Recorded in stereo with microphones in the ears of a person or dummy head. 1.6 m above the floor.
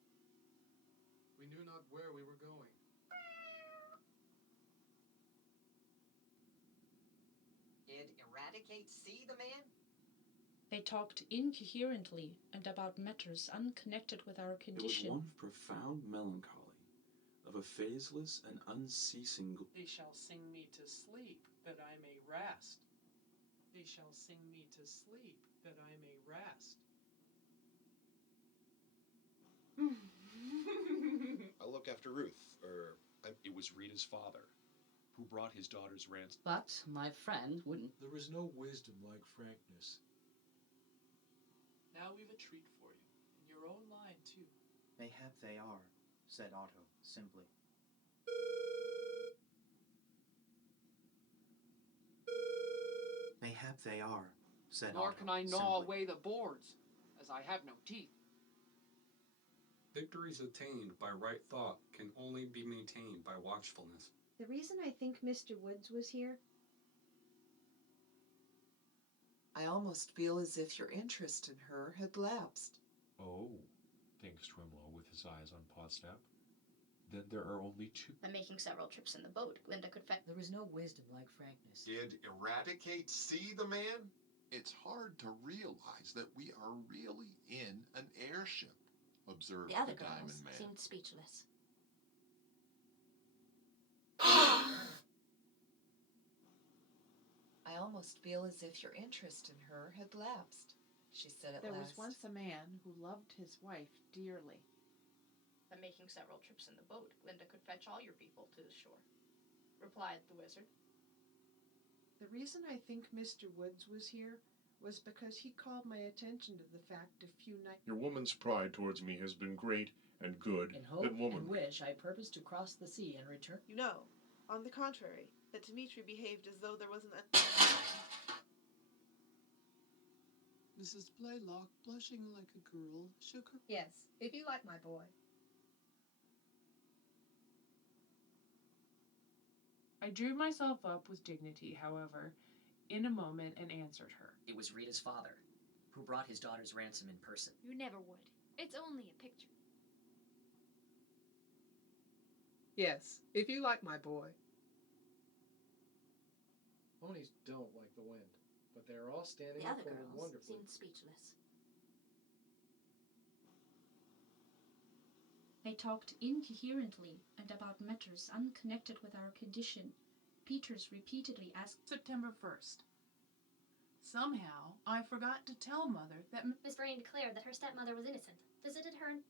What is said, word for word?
We knew not where we were going. Did Eradicate see the man? They talked incoherently and about matters unconnected with our condition. It was one of profound melancholy, of a phaseless and unceasing gloom. They shall sing me to sleep, that I may rest. They shall sing me to sleep, that I may rest. I'll look after Ruth, or... I... It was Rita's father, who brought his daughter's ransom. But my friend wouldn't. There is no wisdom like frankness. Now we've a treat for you, in your own line, too. Mayhap they are, said Otto, simply. Mayhap they are, said Nor Otto, can I gnaw simply. away the boards, as I have no teeth. Victories attained by right thought can only be maintained by watchfulness. The reason I think Mister Woods was here... I almost feel as if your interest in her had lapsed. Oh, thinks Twemlow with his eyes on Podsnap. Then there are only two... By making several trips in the boat, Glinda could fe- There is no wisdom like frankness. Did Eradicate see the man? It's hard to realize that we are really in an airship, observed the other the Diamond girls Man. Seemed speechless. I almost feel as if your interest in her had lapsed, she said at there last. There was once a man who loved his wife dearly. By making several trips in the boat, Glinda could fetch all your people to the shore, replied the wizard. The reason I think Mister Woods was here was because he called my attention to the fact a few nights... Your woman's pride towards me has been great and good. In hope and, and wish I purpose to cross the sea and return... You know, on the contrary, that Dimitri behaved as though there wasn't a... Missus Blaylock, blushing like a girl, shook her... Yes, if you like my boy. I drew myself up with dignity, however, in a moment and answered her. It was Rita's father, who brought his daughter's ransom in person. You never would. It's only a picture. Yes, if you like my boy. Ponies don't like the wind, but they are all standing up and wonderfully. The other girls seemed speechless. They talked incoherently and about matters unconnected with our condition. Peters repeatedly asked... September first. Somehow, I forgot to tell Mother that... Miss Vrain declared that her stepmother was innocent. Visited her...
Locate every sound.
1.4 s a man speaking: 65° right (ahead or behind), 1.7 m
3.1 s a cat meowing: 50° right (ahead or behind), 1.9 m
7.9 s a man speaking: 55° right (ahead or behind), 2.0 m
10.7 s a woman speaking: 50° left (ahead or behind), 0.7 m
14.8 s a man speaking: 80° right, 1.1 m
19.7 s a woman speaking: 50° right (ahead or behind), 2 m
23.7 s a woman speaking: 75° right (ahead or behind), 1.7 m
29.8 s laughter: 45° right (ahead or behind), 1.8 m
31.6 s a man speaking: 45° left (ahead or behind), 0.6 m
33.4 s a man speaking: 65° left (ahead or behind), 0.6 m
36.5 s a man speaking: 60° right (ahead or behind), 0.9 m
38.0 s a man speaking: 75° right (ahead or behind), 1.8 m
41.9 s a woman speaking: 60° right (ahead or behind), 1.9 m
45.0 s a man speaking: 20° right (ahead or behind), 1.1 m
48.3 s a phone ringing: 55° right (ahead or behind), 1.9 m
53.4 s a man speaking: 65° right (ahead or behind), 0.9 m
54.9 s a woman speaking: 5° right (ahead or behind), 1.1 m
59.9 s a man speaking: 65° right (ahead or behind), 1.3 m
64.4 s a woman speaking: 55° right (ahead or behind), 0.7 m
69.5 s a woman speaking: 85° right, 1.3 m
73.2 s a man speaking: 15° left (ahead or behind), 1.5 m
78.2 s a woman speaking: 70° right (ahead or behind), 1.1 m
80.3 s a man speaking: 60° right (ahead or behind), 0.9 m
81.8 s a man speaking: 80° right, 1.5 m
84.5 s a man speaking: 45° right (ahead or behind), 0.8 m
89.7 s a woman speaking: 55° right (ahead or behind), 1.3 m
94.2 s a gasp: 25° right (ahead or behind), 1.2 m
97.7 s a woman speaking: 30° right (ahead or behind), 1.6 m
101.6 s a woman speaking: 5° left (ahead or behind), 0.5 m
105.7 s a woman speaking: centre (ahead or behind), 1.4 m
112.2 s a woman speaking: 45° right (ahead or behind), 1.2 m
117.9 s a man speaking: 30° right (ahead or behind), 0.8 m
120.7 s a man speaking: 40° right (ahead or behind), 0.9 m
123.7 s a woman speaking: 45° left (ahead or behind), 0.6 m
127.3 s crushing: 40° right (ahead or behind), 2.0 m
130.8 s a woman speaking: 80° left, 0.6 m
133.7 s a woman speaking: 10° left (ahead or behind), 1.4 m
140.0 s a woman speaking: 75° left (ahead or behind), 0.6 m
144.5 s a man speaking: 65° right (ahead or behind), 1.1 m
147.6 s a woman speaking: 5° left (ahead or behind), 0.6 m
152.8 s a woman speaking: 15° left (ahead or behind), 0.7 m
157.0 s a man speaking: 35° right (ahead or behind), 1.0 m
159.6 s a woman speaking: 65° right (ahead or behind), 0.8 m
165.6 s a woman speaking: 50° right (ahead or behind), 2 m
171.9 s a woman speaking: 50° right (ahead or behind), 1.1 m
176.6 s a woman speaking: 75° right (ahead or behind), 1.8 m